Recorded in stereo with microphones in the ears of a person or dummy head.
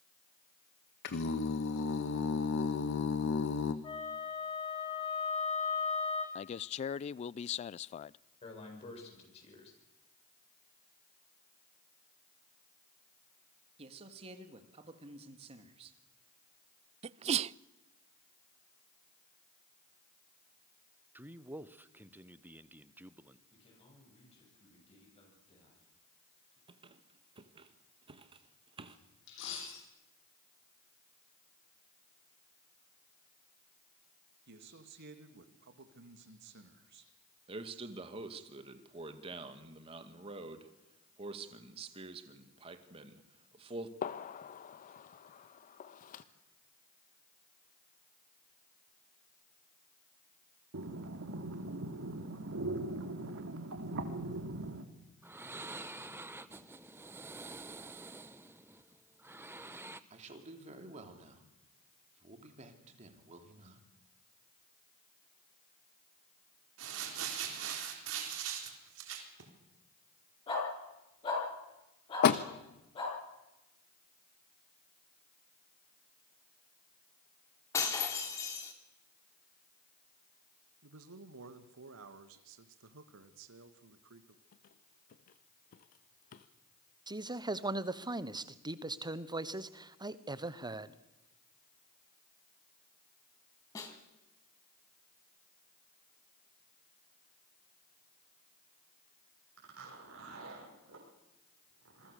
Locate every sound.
1.0 s singing: 55° left (ahead or behind), 1.8 m
3.8 s a flute: 25° left (ahead or behind), 4 m
6.3 s a man speaking: 45° left (ahead or behind), 0.6 m
8.4 s a man speaking: 40° left (ahead or behind), 7.5 m
13.8 s a man speaking: 30° right (ahead or behind), 2.5 m
17.0 s a sneeze: 30° right (ahead or behind), 0.5 m
21.1 s a man speaking: 15° right (ahead or behind), 0.9 m
23.5 s a man speaking: 40° left (ahead or behind), 8.5 m
26.7 s a squeak: 35° right (ahead or behind), 1.5 m
29.3 s a dropped coin: 75° left (ahead or behind), 9 m
34.5 s a man speaking: 65° right (ahead or behind), 2.5 m
37.5 s a man speaking: 25° right (ahead or behind), 2 m
44.0 s a gunshot: 50° left (ahead or behind), 1.3 m
50.7 s breathing: 65° right (ahead or behind), 2 m
55.2 s breathing: 10° right (ahead or behind), 0.7 m
60.1 s a man speaking: 35° right (ahead or behind), 3.5 m
66.8 s crumpling: 75° right (ahead or behind), 4 m
70.5 s a dog barking: 35° left (ahead or behind), 8 m
72.2 s a door slam: 50° left (ahead or behind), 1.3 m
77.7 s breaking glass: 25° left (ahead or behind), 3 m
80.8 s a man speaking: 85° right, 1.8 m
84.5 s a squeak: 45° left (ahead or behind), 1.2 m
87.1 s a man speaking: 25° right (ahead or behind), 1.1 m
93.8 s a snare drum: 25° left (ahead or behind), 3.5 m
99.6 s a zipper: 90° right, 6.5 m